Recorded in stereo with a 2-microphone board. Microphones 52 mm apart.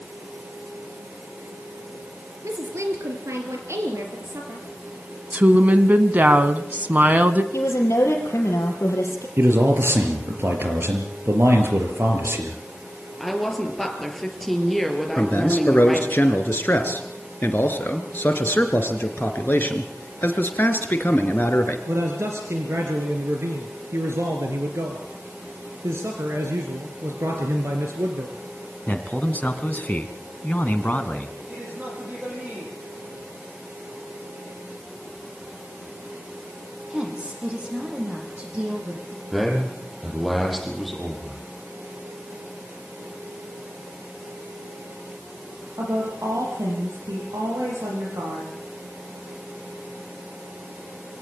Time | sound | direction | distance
2.4 | a woman speaking | 70° right (ahead or behind) | 3.5 m
5.3 | a woman speaking | 30° right (ahead or behind) | 1.2 m
7.5 | a woman speaking | 65° left (ahead or behind) | 5 m
9.4 | a man speaking | 50° right (ahead or behind) | 4 m
13.2 | a woman speaking | 5° left (ahead or behind) | 3.5 m
15.2 | a man speaking | 40° left (ahead or behind) | 2.5 m
21.9 | a man speaking | 55° right (ahead or behind) | 2.5 m
28.9 | a man speaking | 35° left (ahead or behind) | 2.0 m
31.5 | a man speaking | 30° right (ahead or behind) | 7.5 m
36.9 | a woman speaking | 20° right (ahead or behind) | 6.5 m
39.3 | a man speaking | centre (ahead or behind) | 5.5 m
45.8 | a woman speaking | 75° right (ahead or behind) | 7.5 m